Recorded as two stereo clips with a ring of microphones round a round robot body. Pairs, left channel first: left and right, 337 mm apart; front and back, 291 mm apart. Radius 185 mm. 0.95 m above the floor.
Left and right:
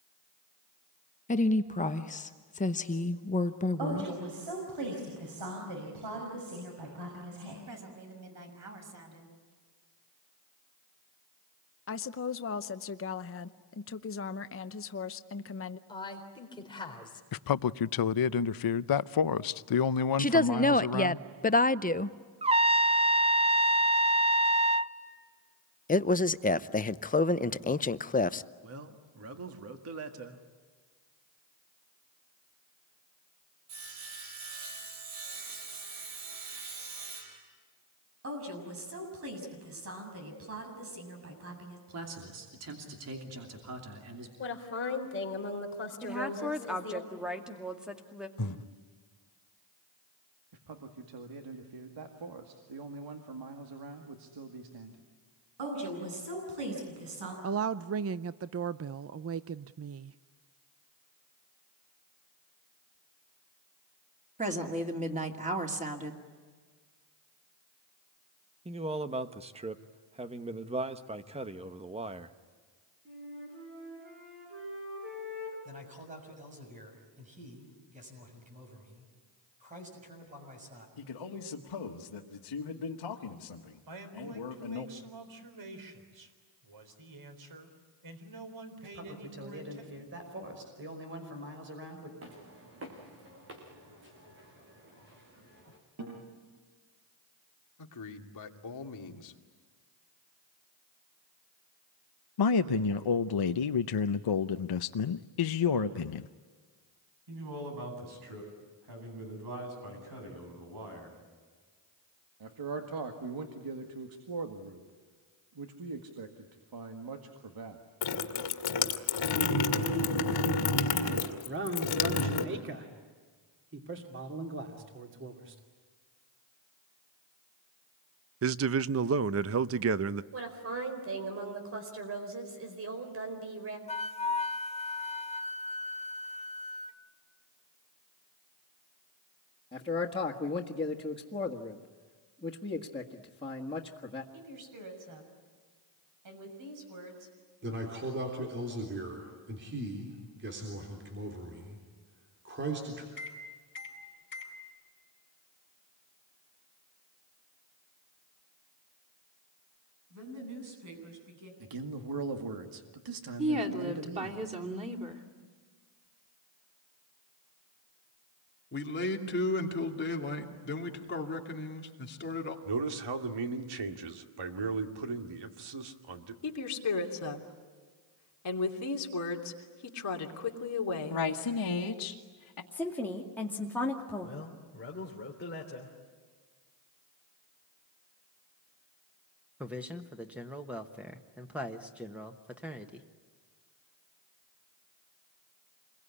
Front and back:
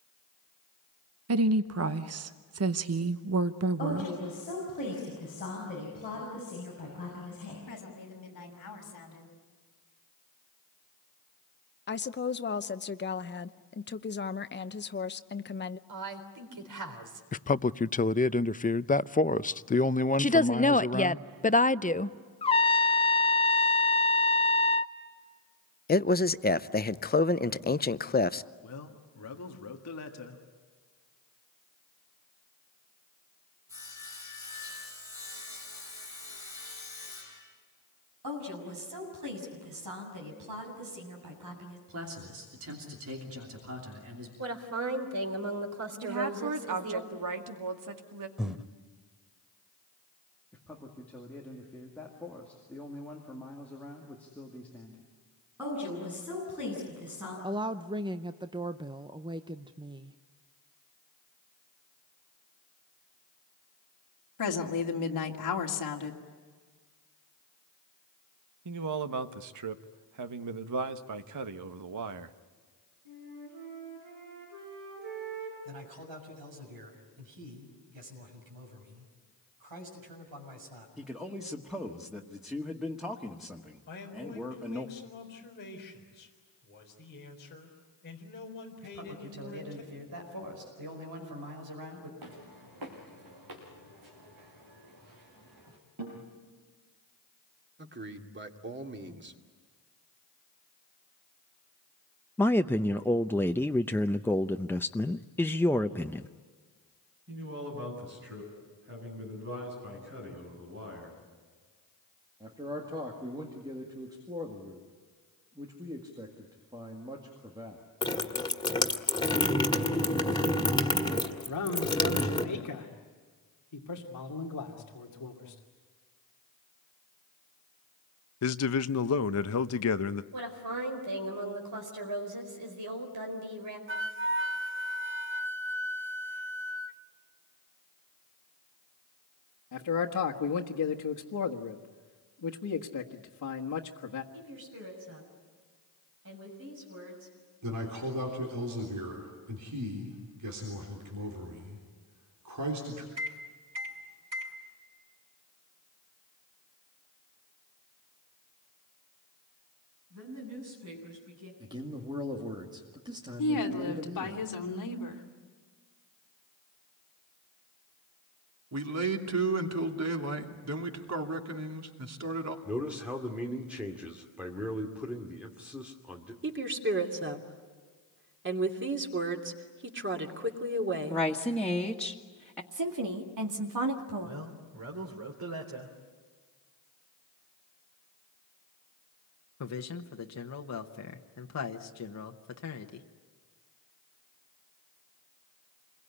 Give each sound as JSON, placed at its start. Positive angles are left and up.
{"t": 1.3, "sound": "a woman speaking", "azimuth_deg": 155, "distance_m": 1.0}
{"t": 3.8, "sound": "a woman speaking", "azimuth_deg": -65, "distance_m": 6.5}
{"t": 7.7, "sound": "a woman speaking", "azimuth_deg": -45, "distance_m": 6.0}
{"t": 11.9, "sound": "a woman speaking", "azimuth_deg": 45, "distance_m": 0.9}
{"t": 15.9, "sound": "a man speaking", "azimuth_deg": 165, "distance_m": 4.5}
{"t": 17.3, "sound": "a man speaking", "azimuth_deg": 65, "distance_m": 0.6}
{"t": 20.2, "sound": "a woman speaking", "azimuth_deg": 45, "distance_m": 0.6}
{"t": 22.4, "sound": "a trumpet", "azimuth_deg": -40, "distance_m": 0.7}
{"t": 25.9, "sound": "a man speaking", "azimuth_deg": 40, "distance_m": 0.7}
{"t": 28.6, "sound": "a man speaking", "azimuth_deg": -40, "distance_m": 1.6}
{"t": 33.7, "sound": "sawing", "azimuth_deg": -100, "distance_m": 6.0}
{"t": 38.2, "sound": "a woman speaking", "azimuth_deg": -140, "distance_m": 7.0}
{"t": 41.9, "sound": "a man speaking", "azimuth_deg": -135, "distance_m": 3.0}
{"t": 44.4, "sound": "a woman speaking", "azimuth_deg": 145, "distance_m": 4.0}
{"t": 46.0, "sound": "a woman speaking", "azimuth_deg": 180, "distance_m": 2.5}
{"t": 48.4, "sound": "breathing", "azimuth_deg": 95, "distance_m": 0.8}
{"t": 50.5, "sound": "a man speaking", "azimuth_deg": -85, "distance_m": 2.0}
{"t": 55.6, "sound": "a woman speaking", "azimuth_deg": -95, "distance_m": 9.5}
{"t": 57.4, "sound": "a woman speaking", "azimuth_deg": -110, "distance_m": 0.6}
{"t": 64.4, "sound": "a woman speaking", "azimuth_deg": -20, "distance_m": 2.5}
{"t": 68.7, "sound": "a man speaking", "azimuth_deg": -160, "distance_m": 1.2}
{"t": 73.0, "sound": "a flute", "azimuth_deg": -150, "distance_m": 8.5}
{"t": 75.7, "sound": "a man speaking", "azimuth_deg": -160, "distance_m": 6.5}
{"t": 81.0, "sound": "a man speaking", "azimuth_deg": 90, "distance_m": 1.6}
{"t": 83.9, "sound": "a man speaking", "azimuth_deg": -60, "distance_m": 4.0}
{"t": 88.8, "sound": "a man speaking", "azimuth_deg": -145, "distance_m": 5.5}
{"t": 92.2, "sound": "footsteps", "azimuth_deg": -145, "distance_m": 5.0}
{"t": 96.0, "sound": "a guitar", "azimuth_deg": -135, "distance_m": 8.5}
{"t": 97.8, "sound": "a man speaking", "azimuth_deg": 125, "distance_m": 2.0}
{"t": 102.4, "sound": "a man speaking", "azimuth_deg": 85, "distance_m": 0.7}
{"t": 107.3, "sound": "a man speaking", "azimuth_deg": -120, "distance_m": 8.5}
{"t": 112.4, "sound": "a man speaking", "azimuth_deg": -100, "distance_m": 2.0}
{"t": 118.0, "sound": "dripping", "azimuth_deg": 75, "distance_m": 1.9}
{"t": 121.5, "sound": "a man speaking", "azimuth_deg": -35, "distance_m": 2.5}
{"t": 128.4, "sound": "a man speaking", "azimuth_deg": -40, "distance_m": 0.6}
{"t": 130.3, "sound": "a woman speaking", "azimuth_deg": -140, "distance_m": 5.0}
{"t": 133.9, "sound": "a flute", "azimuth_deg": 155, "distance_m": 1.0}
{"t": 139.7, "sound": "a man speaking", "azimuth_deg": 15, "distance_m": 1.6}
{"t": 144.3, "sound": "a woman speaking", "azimuth_deg": -125, "distance_m": 6.5}
{"t": 147.6, "sound": "a man speaking", "azimuth_deg": -150, "distance_m": 3.5}
{"t": 153.2, "sound": "a microwave", "azimuth_deg": 150, "distance_m": 5.0}
{"t": 160.1, "sound": "a woman speaking", "azimuth_deg": -130, "distance_m": 7.5}
{"t": 161.6, "sound": "a man speaking", "azimuth_deg": -105, "distance_m": 2.0}
{"t": 163.4, "sound": "a woman speaking", "azimuth_deg": -20, "distance_m": 3.0}
{"t": 168.7, "sound": "a man speaking", "azimuth_deg": 150, "distance_m": 2.5}
{"t": 172.7, "sound": "a man speaking", "azimuth_deg": -95, "distance_m": 2.0}
{"t": 176.4, "sound": "a woman speaking", "azimuth_deg": 130, "distance_m": 3.0}
{"t": 181.1, "sound": "a woman speaking", "azimuth_deg": 85, "distance_m": 1.9}
{"t": 182.7, "sound": "a woman speaking", "azimuth_deg": 175, "distance_m": 2.5}
{"t": 184.2, "sound": "a man speaking", "azimuth_deg": 150, "distance_m": 3.0}
{"t": 189.6, "sound": "a man speaking", "azimuth_deg": -5, "distance_m": 1.5}